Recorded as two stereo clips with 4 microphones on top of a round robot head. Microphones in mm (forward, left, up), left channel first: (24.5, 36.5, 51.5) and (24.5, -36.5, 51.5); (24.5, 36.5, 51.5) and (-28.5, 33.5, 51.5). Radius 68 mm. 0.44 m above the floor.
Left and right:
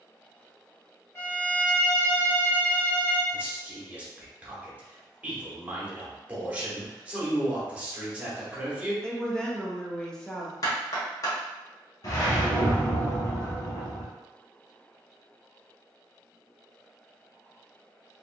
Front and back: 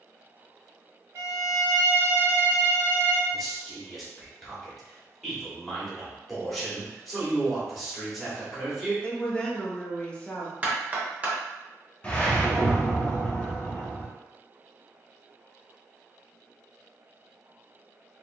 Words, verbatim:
Mischievous pickpocket, evil-minded abortion. So you walk the streets after curfew? They were then on their way south.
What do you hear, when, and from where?
1.1 s a violin: 145° left, 0.8 m
3.3 s a man speaking: 85° right, 1.4 m
9.0 s a woman speaking: 30° left, 0.9 m
10.6 s knocking: 125° left, 1.2 m
12.0 s a whoosh: 70° left, 1.4 m